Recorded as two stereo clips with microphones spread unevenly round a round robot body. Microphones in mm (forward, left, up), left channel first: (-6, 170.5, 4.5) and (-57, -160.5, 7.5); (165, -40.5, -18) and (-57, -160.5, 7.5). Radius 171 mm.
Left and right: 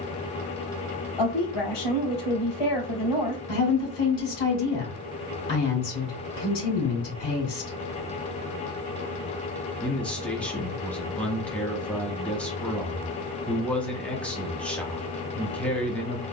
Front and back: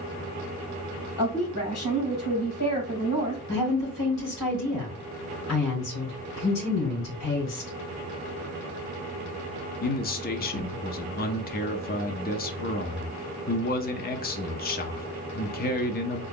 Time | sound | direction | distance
1.2 | a woman speaking | 70° left | 3 m
3.5 | a woman speaking | 80° left | 3 m
9.8 | a man speaking | 5° right | 0.7 m